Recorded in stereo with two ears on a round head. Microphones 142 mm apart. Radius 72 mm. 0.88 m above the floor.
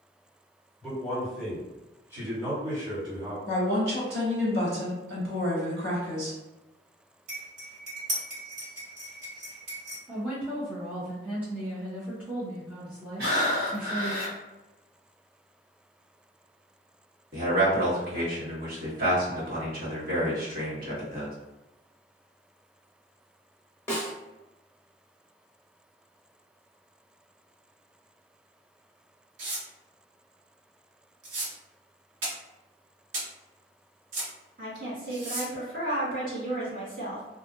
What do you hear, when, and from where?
0.8 s a man speaking: 10° left (ahead or behind), 1.5 m; by 3.4 s 35° right (ahead or behind), 2 m
3.5 s a woman speaking: 70° right (ahead or behind), 1.7 m
7.3 s cutlery clinking: 50° right (ahead or behind), 1.7 m
10.1 s a woman speaking: 10° right (ahead or behind), 0.7 m
13.2 s breathing: 65° right (ahead or behind), 1.0 m
17.3 s a man speaking: 65° right (ahead or behind), 1.4 m
23.9 s a snare drum: 15° left (ahead or behind), 0.7 m
29.4 s tearing paper: 75° right (ahead or behind), 1.1 m
34.6 s a woman speaking: 60° right (ahead or behind), 1.8 m